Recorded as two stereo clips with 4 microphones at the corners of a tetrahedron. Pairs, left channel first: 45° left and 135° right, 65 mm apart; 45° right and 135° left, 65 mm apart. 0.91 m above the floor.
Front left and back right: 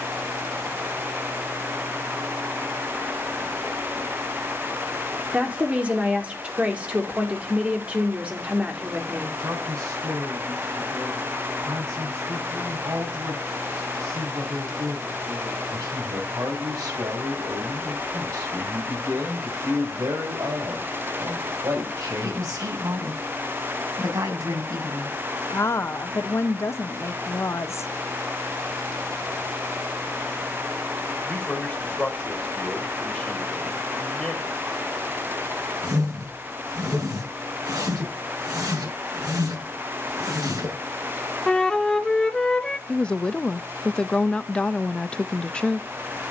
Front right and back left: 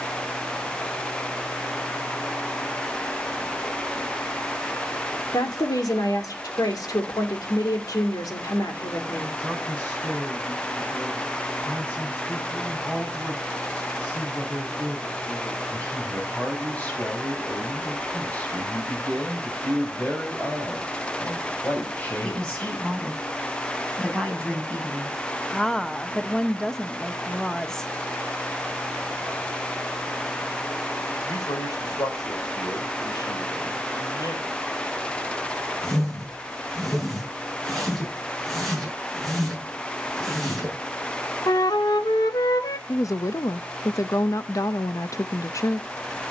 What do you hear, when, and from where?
5.3 s a woman speaking: 65° right, 2.5 m
9.4 s a man speaking: 115° right, 6.5 m
15.7 s a man speaking: 115° right, 5.5 m
22.2 s a woman speaking: 120° right, 6.5 m
25.5 s a woman speaking: 30° left, 0.8 m
31.3 s a man speaking: 30° right, 3.5 m
35.8 s a whoosh: 130° right, 6 m
41.5 s a flute: 35° right, 0.9 m
42.9 s a woman speaking: 30° right, 0.6 m